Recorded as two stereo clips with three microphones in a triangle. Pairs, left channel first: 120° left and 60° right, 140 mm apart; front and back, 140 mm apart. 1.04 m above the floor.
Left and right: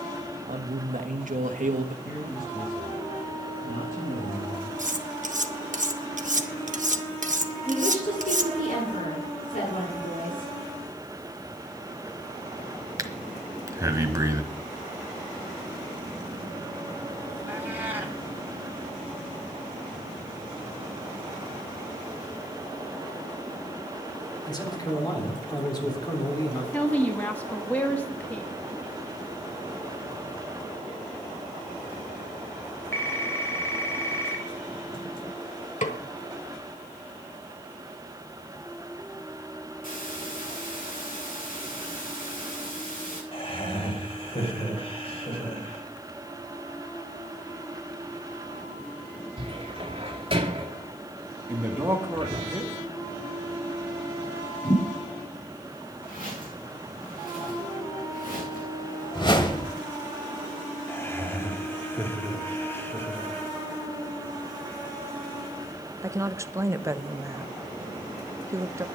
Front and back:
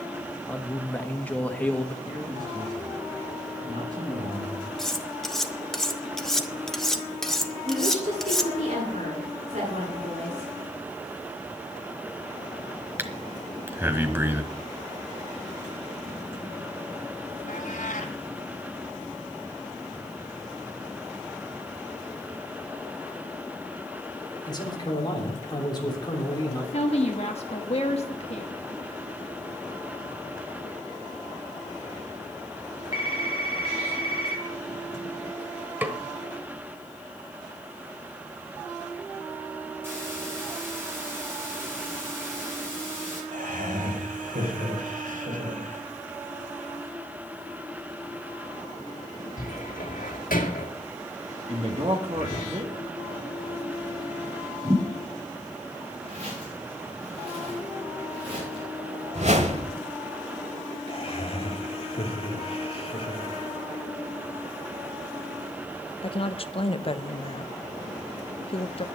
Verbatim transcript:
On whom the angel hailed praises. We wish to speak with the emperor, said one of the boys. Heavy breathing. In South Carolina, I was with Colonel Lee. Tell me, you rascal, where is the pig? In the dark right now. I cannot explain it better than that. He looked up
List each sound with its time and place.
0.5 s a man speaking: 80° right, 1.5 m
2.0 s a man speaking: 120° left, 8.5 m
4.8 s cutlery clinking: 90° right, 1.1 m
7.7 s a woman speaking: 145° left, 8 m
13.0 s breathing: 115° right, 1.1 m
17.5 s a cat meowing: 15° left, 2 m
24.4 s a man speaking: 60° left, 3.5 m
26.7 s a woman speaking: 40° left, 1.3 m
32.9 s a phone ringing: 50° left, 3 m
35.8 s a snare drum: 105° left, 1.3 m
39.8 s a hiss: 105° left, 9 m
43.3 s laughter: 165° left, 4 m
49.4 s a cupboard door: 10° right, 1.8 m
51.5 s a man speaking: 135° right, 1.4 m
54.6 s a thud: 120° left, 7 m
56.1 s footsteps: 140° left, 8 m; by 59.0 s 130° left, 6.5 m
59.1 s a whoosh: 170° left, 1.2 m
60.9 s laughter: 45° left, 2.0 m
66.0 s a woman speaking: straight ahead, 0.6 m